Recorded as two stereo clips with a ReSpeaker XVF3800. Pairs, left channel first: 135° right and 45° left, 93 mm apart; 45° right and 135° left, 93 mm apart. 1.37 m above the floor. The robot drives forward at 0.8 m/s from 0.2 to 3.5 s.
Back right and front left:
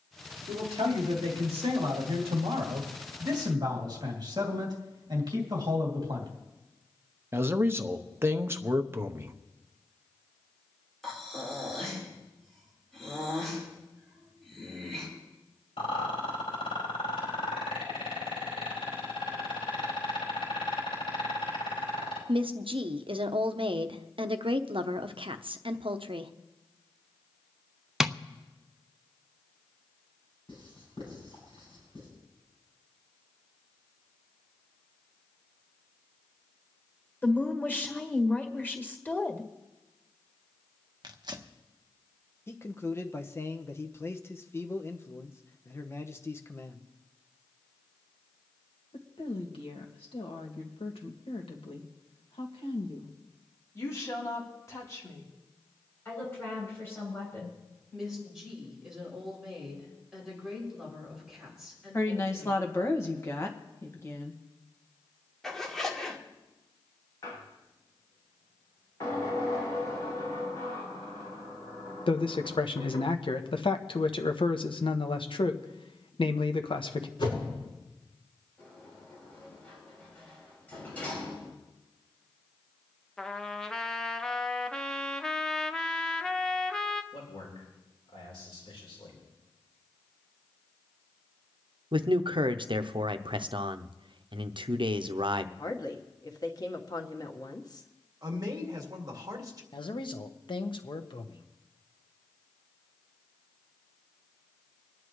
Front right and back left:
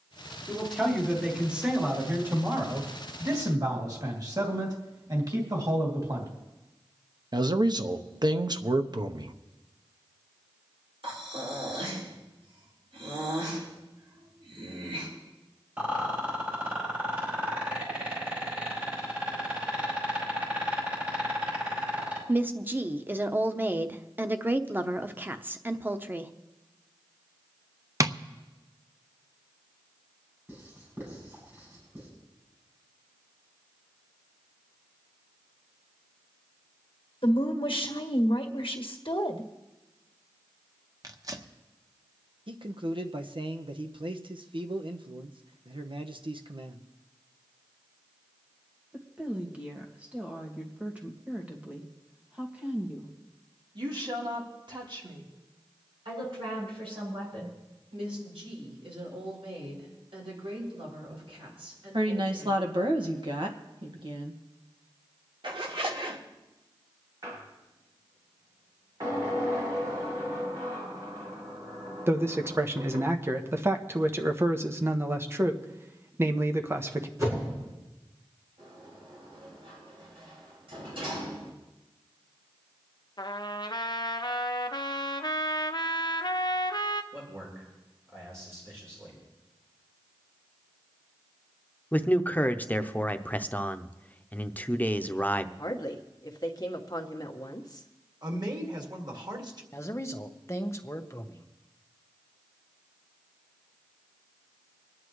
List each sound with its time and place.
0.5 s a man speaking: 45° left, 3.5 m; by 6.3 s 90° left, 2.5 m
7.3 s a man speaking: 105° left, 0.8 m
11.0 s breathing: 135° left, 6 m
15.8 s a rattle: 155° right, 4.5 m
22.3 s a woman speaking: 65° left, 0.8 m
28.0 s tapping: 125° left, 0.5 m
30.5 s writing: 160° right, 8 m
37.2 s a woman speaking: 65° right, 1.6 m
41.0 s tearing paper: 85° left, 0.9 m
42.5 s a man speaking: 160° left, 1.1 m
48.9 s a woman speaking: 150° right, 2.0 m
53.8 s a woman speaking: 170° left, 3.5 m
56.0 s a woman speaking: 160° left, 8 m
57.9 s a woman speaking: 130° left, 6.5 m
61.9 s a woman speaking: 165° left, 1.8 m
65.4 s a zipper: 140° left, 1.7 m
67.2 s a squeak: 175° left, 5 m
72.1 s a man speaking: 160° right, 0.9 m
77.2 s a whoosh: 170° right, 7.5 m
78.6 s a sliding door: 150° left, 5.5 m
83.2 s a trumpet: 55° right, 0.7 m
87.1 s a man speaking: 165° right, 4 m
91.9 s a man speaking: 25° left, 0.7 m
95.6 s a woman speaking: 90° right, 1.4 m
98.2 s a man speaking: 95° left, 2 m
99.7 s a man speaking: 105° right, 1.0 m